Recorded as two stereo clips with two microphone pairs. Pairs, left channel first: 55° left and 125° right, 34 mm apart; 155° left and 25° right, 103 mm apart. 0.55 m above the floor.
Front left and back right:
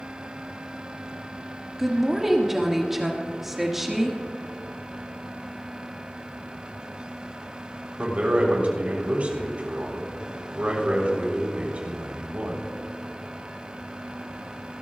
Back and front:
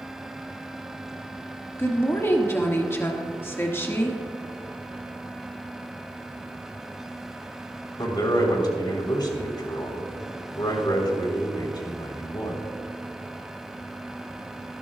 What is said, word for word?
"Good morning, Johnny Chuck," said she. From there I went to the University of Toronto, where I graduated in eighteen ninety-one.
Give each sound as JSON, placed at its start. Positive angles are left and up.
{"t": 1.8, "sound": "a woman speaking", "azimuth_deg": 175, "distance_m": 1.3}
{"t": 8.0, "sound": "a man speaking", "azimuth_deg": -165, "distance_m": 3.0}